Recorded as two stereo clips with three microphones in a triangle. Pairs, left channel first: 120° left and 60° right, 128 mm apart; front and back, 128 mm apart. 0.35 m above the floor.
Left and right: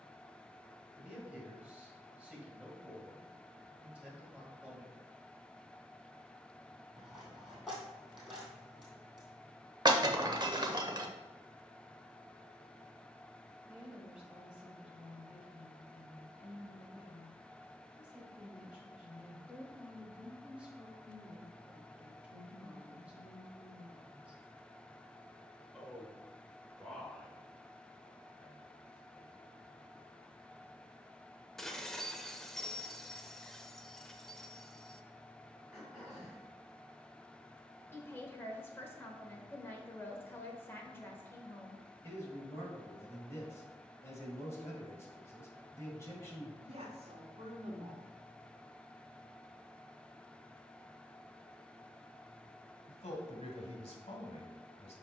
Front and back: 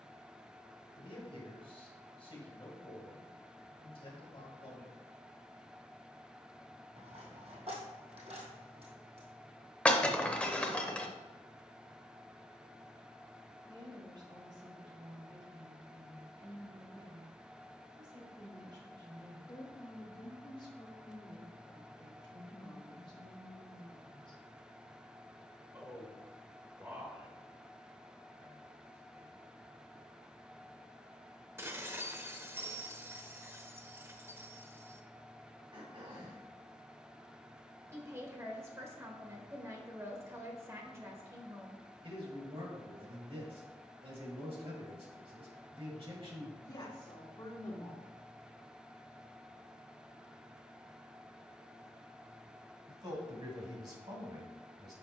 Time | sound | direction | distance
1.0 | a man speaking | 15° left | 2 m
7.0 | a dropped coin | 150° right | 2.5 m
9.8 | breaking glass | 75° right | 0.7 m
13.7 | a woman speaking | 140° right | 2 m
19.5 | a woman speaking | 15° left | 1.1 m
25.7 | a man speaking | 160° right | 1.6 m
31.6 | dishes clattering | 160° right | 0.5 m
35.7 | throat clearing | 150° right | 2.5 m
37.9 | a woman speaking | 160° left | 1.1 m
42.0 | a man speaking | straight behind | 2 m
46.6 | a woman speaking | 45° right | 1.9 m
52.9 | a man speaking | 135° left | 1.7 m